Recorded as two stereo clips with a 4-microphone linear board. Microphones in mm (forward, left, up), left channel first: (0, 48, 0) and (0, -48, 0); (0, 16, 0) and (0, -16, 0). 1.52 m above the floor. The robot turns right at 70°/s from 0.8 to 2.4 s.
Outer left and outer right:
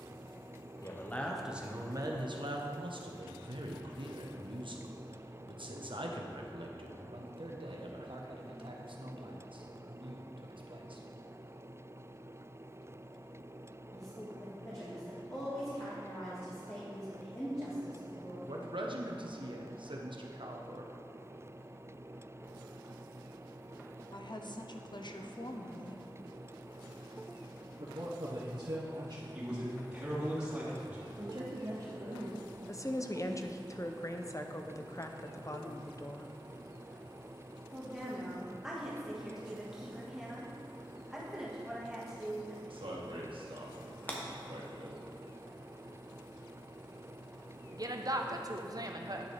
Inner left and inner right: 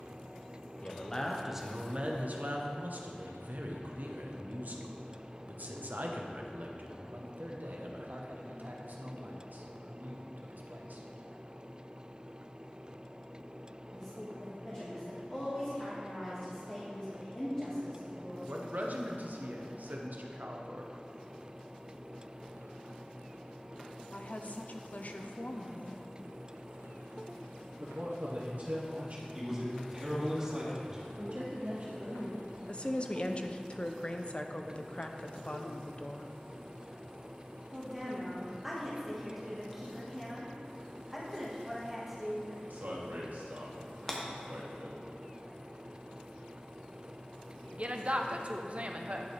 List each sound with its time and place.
0.8 s a man speaking: 140° left, 0.9 m; by 8.1 s 110° right, 0.9 m
7.1 s a man speaking: 70° right (ahead or behind), 1.0 m
13.9 s a woman speaking: 35° left (ahead or behind), 1.5 m
18.5 s a woman speaking: 65° right (ahead or behind), 0.9 m
24.1 s a woman speaking: 60° left (ahead or behind), 0.6 m
27.8 s a man speaking: 55° right (ahead or behind), 1.0 m
29.3 s a man speaking: 15° right (ahead or behind), 2.5 m
31.2 s a woman speaking: 45° right (ahead or behind), 2.5 m
32.7 s a woman speaking: 35° left (ahead or behind), 0.5 m
37.7 s a woman speaking: 5° right (ahead or behind), 1.4 m
42.6 s a man speaking: 75° right (ahead or behind), 1.6 m
44.1 s breaking glass: 20° left (ahead or behind), 1.0 m
47.7 s a woman speaking: 45° right (ahead or behind), 0.7 m